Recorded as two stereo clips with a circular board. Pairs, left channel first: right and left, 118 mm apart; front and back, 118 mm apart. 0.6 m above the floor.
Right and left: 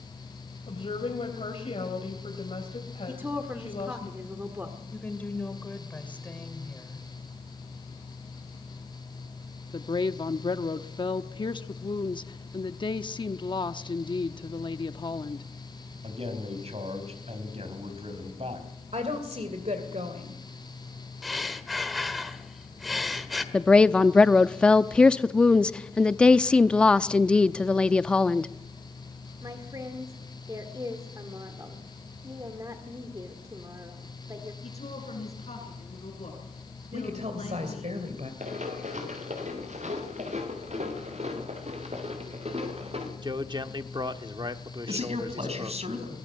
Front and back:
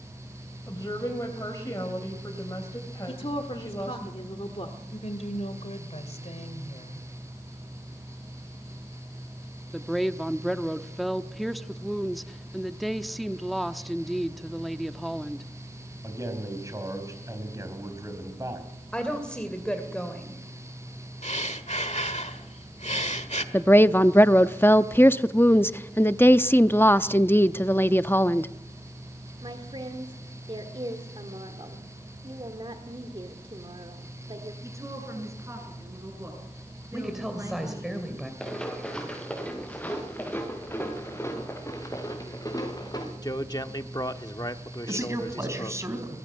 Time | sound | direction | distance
0.7 | a woman speaking | 60° right | 3 m
3.1 | a woman speaking | 20° left | 1.8 m
4.9 | a woman speaking | 15° right | 2.5 m
9.7 | a woman speaking | 90° right | 0.9 m
16.0 | a man speaking | 120° left | 4 m
18.9 | a woman speaking | 80° left | 2.5 m
21.2 | breathing | straight ahead | 1.6 m
23.5 | a woman speaking | 25° right | 0.6 m
29.4 | a woman speaking | 145° left | 1.9 m
34.6 | a woman speaking | 115° right | 7 m
36.9 | a woman speaking | 95° left | 2.5 m
38.4 | running footsteps | 85° left | 5.5 m
43.2 | a man speaking | 50° left | 1.1 m
44.9 | a man speaking | 115° left | 4 m